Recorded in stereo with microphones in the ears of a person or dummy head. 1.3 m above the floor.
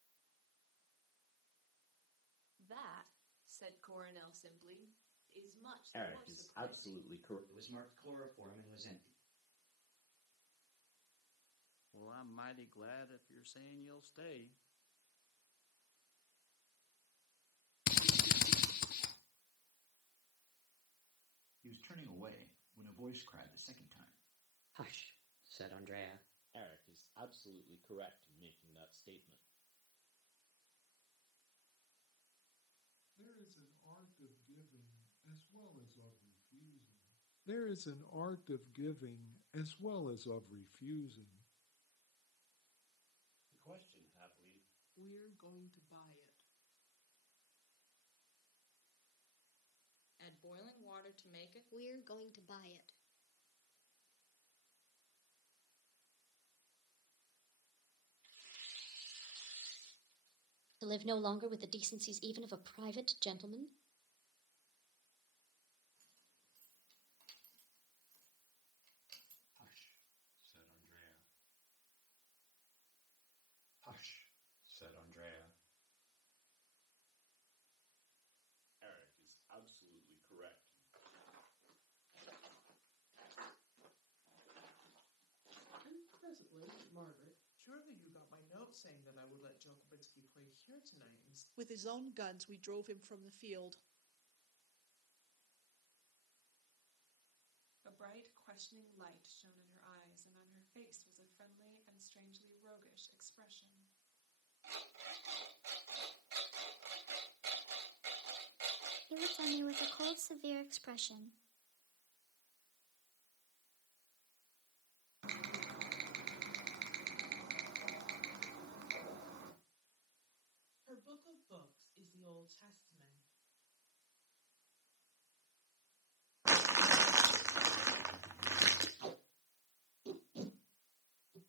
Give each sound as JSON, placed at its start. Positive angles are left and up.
{"t": 2.6, "sound": "a woman speaking", "side_deg": -65, "distance_m": 1.1}
{"t": 5.9, "sound": "a man speaking", "side_deg": 10, "distance_m": 1.3}
{"t": 7.5, "sound": "a man speaking", "side_deg": -65, "distance_m": 3.5}
{"t": 11.9, "sound": "a man speaking", "side_deg": 60, "distance_m": 0.8}
{"t": 17.9, "sound": "a drill", "side_deg": 50, "distance_m": 0.8}
{"t": 21.6, "sound": "a man speaking", "side_deg": -15, "distance_m": 3.0}
{"t": 24.8, "sound": "a man speaking", "side_deg": -65, "distance_m": 0.8}
{"t": 26.5, "sound": "a man speaking", "side_deg": -30, "distance_m": 0.9}
{"t": 33.2, "sound": "a man speaking", "side_deg": 65, "distance_m": 2.5}
{"t": 37.5, "sound": "a man speaking", "side_deg": 55, "distance_m": 0.5}
{"t": 43.5, "sound": "a man speaking", "side_deg": -15, "distance_m": 7.0}
{"t": 45.0, "sound": "a woman speaking", "side_deg": 70, "distance_m": 1.5}
{"t": 50.2, "sound": "a woman speaking", "side_deg": 55, "distance_m": 1.7}
{"t": 51.7, "sound": "a woman speaking", "side_deg": 45, "distance_m": 0.9}
{"t": 58.2, "sound": "tearing paper", "side_deg": -50, "distance_m": 3.0}
{"t": 60.8, "sound": "a woman speaking", "side_deg": -30, "distance_m": 1.0}
{"t": 66.0, "sound": "keys jangling", "side_deg": -55, "distance_m": 4.0}
{"t": 69.5, "sound": "a man speaking", "side_deg": -50, "distance_m": 8.5}
{"t": 73.8, "sound": "a man speaking", "side_deg": -25, "distance_m": 6.0}
{"t": 78.8, "sound": "a man speaking", "side_deg": -65, "distance_m": 4.0}
{"t": 80.9, "sound": "footsteps", "side_deg": -70, "distance_m": 5.5}
{"t": 85.8, "sound": "a woman speaking", "side_deg": -85, "distance_m": 2.5}
{"t": 87.6, "sound": "a woman speaking", "side_deg": 75, "distance_m": 2.0}
{"t": 91.6, "sound": "a woman speaking", "side_deg": -45, "distance_m": 0.7}
{"t": 97.8, "sound": "a woman speaking", "side_deg": -75, "distance_m": 2.5}
{"t": 104.6, "sound": "an alarm clock", "side_deg": -70, "distance_m": 4.0}
{"t": 109.1, "sound": "a woman speaking", "side_deg": -70, "distance_m": 0.8}
{"t": 115.2, "sound": "typing on a keyboard", "side_deg": -65, "distance_m": 2.5}
{"t": 120.9, "sound": "a woman speaking", "side_deg": -35, "distance_m": 6.0}
{"t": 126.5, "sound": "crumpling", "side_deg": -15, "distance_m": 0.9}
{"t": 129.0, "sound": "tape being pulled", "side_deg": -45, "distance_m": 6.0}